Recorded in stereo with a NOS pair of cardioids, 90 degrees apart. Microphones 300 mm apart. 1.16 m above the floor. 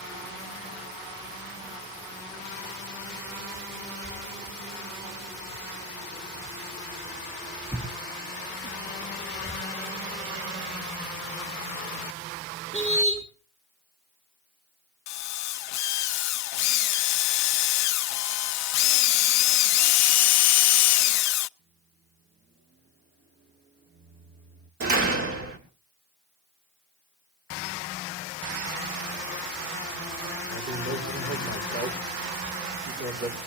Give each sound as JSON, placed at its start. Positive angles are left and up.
{"t": 4.0, "sound": "a thud", "azimuth_deg": -15, "distance_m": 4.5}
{"t": 12.7, "sound": "a car horn", "azimuth_deg": -45, "distance_m": 5.0}
{"t": 15.1, "sound": "a drill", "azimuth_deg": 65, "distance_m": 0.5}
{"t": 21.6, "sound": "a microwave", "azimuth_deg": -35, "distance_m": 1.6}
{"t": 24.8, "sound": "a door slam", "azimuth_deg": -45, "distance_m": 3.0}
{"t": 30.5, "sound": "a man speaking", "azimuth_deg": -50, "distance_m": 3.0}